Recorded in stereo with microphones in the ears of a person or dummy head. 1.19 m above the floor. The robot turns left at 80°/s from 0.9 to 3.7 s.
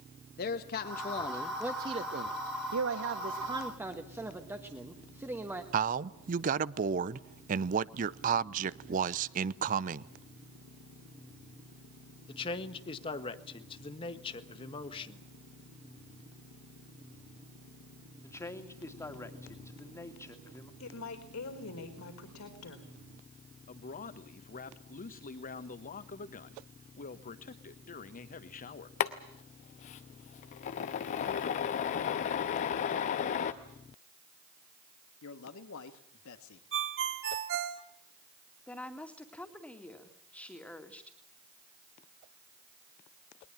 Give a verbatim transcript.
There's Captain Trelawney. What's he to think? Here I have this confounded son of a Dutchman sitting in my... How you got aboard and what your object was in coming. The change is directed to the nature of emotion. The change is directed to the nature of emotion. It might alienate my protector. A broadleaf wrapped loosely round the lock of a gun will protect it during a heavy shower. Your loving wife, Betsy. Then I must accompany you, she urged.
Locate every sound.
0.4 s a man speaking: 50° left, 1.1 m; by 5.6 s 175° right, 1.1 m
5.7 s a man speaking: 40° right (ahead or behind), 0.6 m
12.3 s a man speaking: 25° left (ahead or behind), 1.6 m
18.2 s a man speaking: 15° left (ahead or behind), 2 m
20.8 s a woman speaking: 80° left, 4 m
23.7 s a man speaking: 45° left (ahead or behind), 1.4 m
29.0 s boiling: 35° left (ahead or behind), 0.6 m
35.2 s a man speaking: 70° left (ahead or behind), 2 m
36.7 s a ringtone: 70° right (ahead or behind), 2 m
38.7 s a woman speaking: 10° left (ahead or behind), 2 m